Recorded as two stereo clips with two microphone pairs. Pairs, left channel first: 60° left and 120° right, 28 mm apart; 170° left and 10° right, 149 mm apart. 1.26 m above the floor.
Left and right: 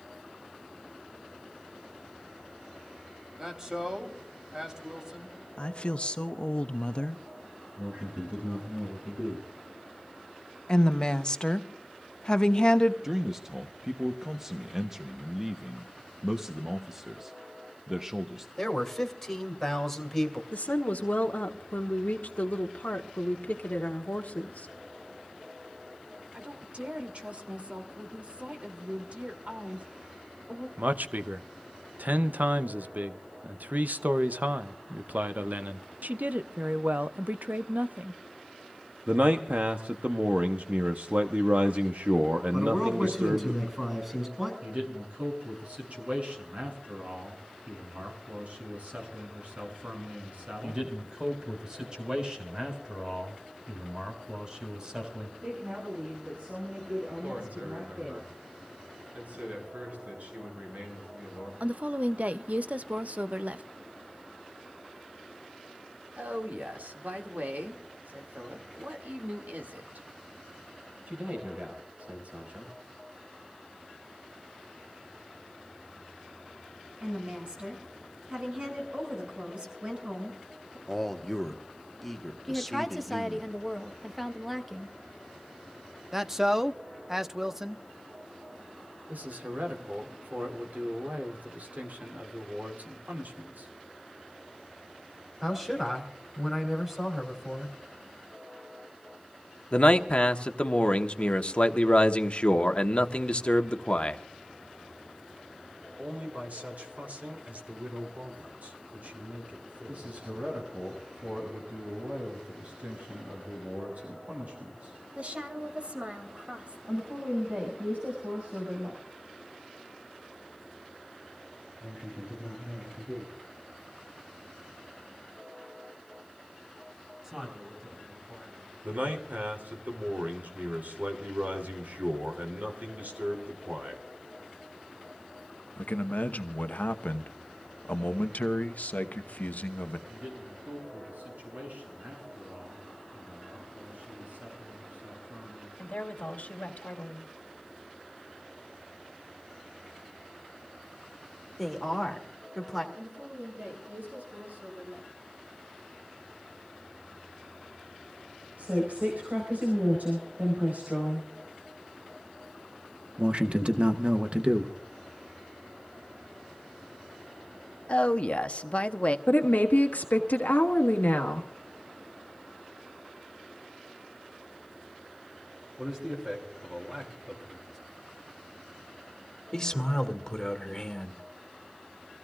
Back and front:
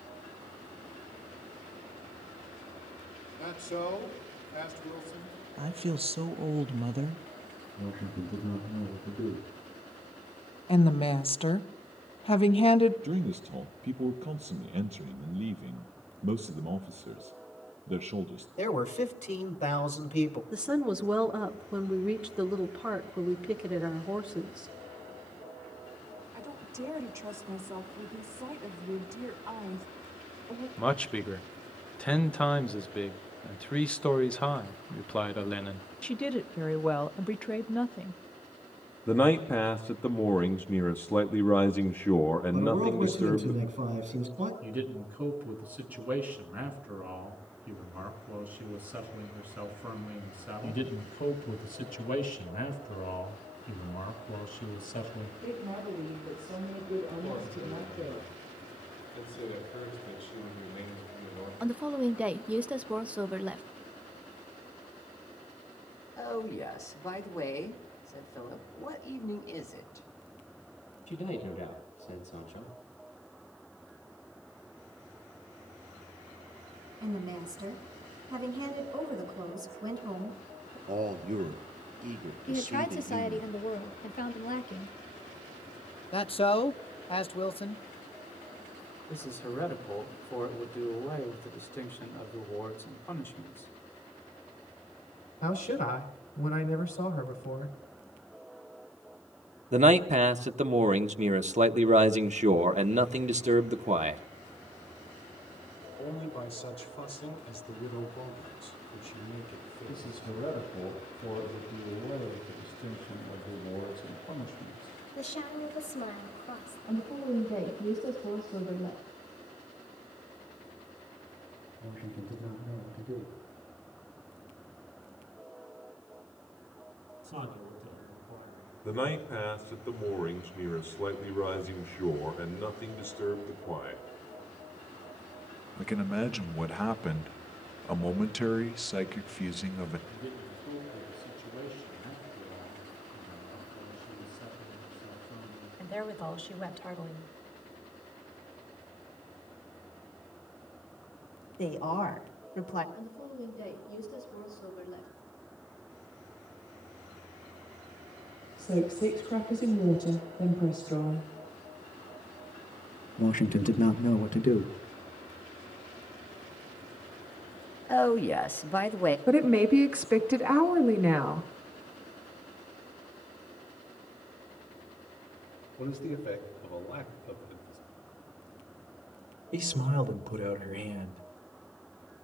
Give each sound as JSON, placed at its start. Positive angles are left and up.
{"t": 3.4, "sound": "a man speaking", "azimuth_deg": 175, "distance_m": 3.5}
{"t": 5.6, "sound": "a woman speaking", "azimuth_deg": 20, "distance_m": 0.6}
{"t": 7.8, "sound": "a man speaking", "azimuth_deg": -95, "distance_m": 7.0}
{"t": 10.7, "sound": "a woman speaking", "azimuth_deg": 125, "distance_m": 0.9}
{"t": 13.0, "sound": "a man speaking", "azimuth_deg": -45, "distance_m": 0.9}
{"t": 18.6, "sound": "a man speaking", "azimuth_deg": 145, "distance_m": 2.5}
{"t": 20.5, "sound": "a woman speaking", "azimuth_deg": 75, "distance_m": 1.2}
{"t": 26.3, "sound": "a woman speaking", "azimuth_deg": -80, "distance_m": 3.0}
{"t": 30.8, "sound": "a man speaking", "azimuth_deg": -110, "distance_m": 0.6}
{"t": 36.0, "sound": "a woman speaking", "azimuth_deg": -110, "distance_m": 0.5}
{"t": 39.1, "sound": "a man speaking", "azimuth_deg": -115, "distance_m": 0.8}
{"t": 42.5, "sound": "a man speaking", "azimuth_deg": -40, "distance_m": 6.5}
{"t": 44.6, "sound": "a man speaking", "azimuth_deg": -85, "distance_m": 7.0}
{"t": 50.6, "sound": "a man speaking", "azimuth_deg": 180, "distance_m": 4.0}
{"t": 55.4, "sound": "a woman speaking", "azimuth_deg": -80, "distance_m": 9.5}
{"t": 57.2, "sound": "a man speaking", "azimuth_deg": -140, "distance_m": 8.5}
{"t": 61.6, "sound": "a woman speaking", "azimuth_deg": -90, "distance_m": 0.6}
{"t": 66.2, "sound": "a woman speaking", "azimuth_deg": -120, "distance_m": 2.5}
{"t": 71.1, "sound": "a man speaking", "azimuth_deg": -155, "distance_m": 5.0}
{"t": 77.0, "sound": "a woman speaking", "azimuth_deg": -70, "distance_m": 7.0}
{"t": 80.9, "sound": "a man speaking", "azimuth_deg": -25, "distance_m": 1.4}
{"t": 82.5, "sound": "a woman speaking", "azimuth_deg": 155, "distance_m": 1.1}
{"t": 86.1, "sound": "a man speaking", "azimuth_deg": 175, "distance_m": 0.6}
{"t": 89.1, "sound": "a man speaking", "azimuth_deg": -115, "distance_m": 3.0}
{"t": 95.4, "sound": "a man speaking", "azimuth_deg": 160, "distance_m": 3.0}
{"t": 99.7, "sound": "a man speaking", "azimuth_deg": 20, "distance_m": 1.1}
{"t": 106.0, "sound": "a man speaking", "azimuth_deg": -145, "distance_m": 3.5}
{"t": 109.9, "sound": "a man speaking", "azimuth_deg": -135, "distance_m": 6.0}
{"t": 115.2, "sound": "a woman speaking", "azimuth_deg": -155, "distance_m": 2.5}
{"t": 116.9, "sound": "a woman speaking", "azimuth_deg": -125, "distance_m": 6.0}
{"t": 121.8, "sound": "a man speaking", "azimuth_deg": -85, "distance_m": 6.5}
{"t": 127.2, "sound": "a man speaking", "azimuth_deg": -50, "distance_m": 9.0}
{"t": 128.8, "sound": "a man speaking", "azimuth_deg": -115, "distance_m": 3.0}
{"t": 135.8, "sound": "a man speaking", "azimuth_deg": 80, "distance_m": 1.0}
{"t": 140.1, "sound": "a man speaking", "azimuth_deg": -135, "distance_m": 9.0}
{"t": 145.8, "sound": "a woman speaking", "azimuth_deg": 95, "distance_m": 2.5}
{"t": 151.6, "sound": "a woman speaking", "azimuth_deg": 150, "distance_m": 2.5}
{"t": 152.9, "sound": "a woman speaking", "azimuth_deg": -125, "distance_m": 8.5}
{"t": 158.6, "sound": "a woman speaking", "azimuth_deg": -130, "distance_m": 4.5}
{"t": 163.2, "sound": "a man speaking", "azimuth_deg": -165, "distance_m": 0.9}
{"t": 167.9, "sound": "a woman speaking", "azimuth_deg": 100, "distance_m": 0.8}
{"t": 169.3, "sound": "a woman speaking", "azimuth_deg": 70, "distance_m": 1.4}
{"t": 175.8, "sound": "a man speaking", "azimuth_deg": -175, "distance_m": 3.0}
{"t": 179.5, "sound": "a man speaking", "azimuth_deg": -5, "distance_m": 1.9}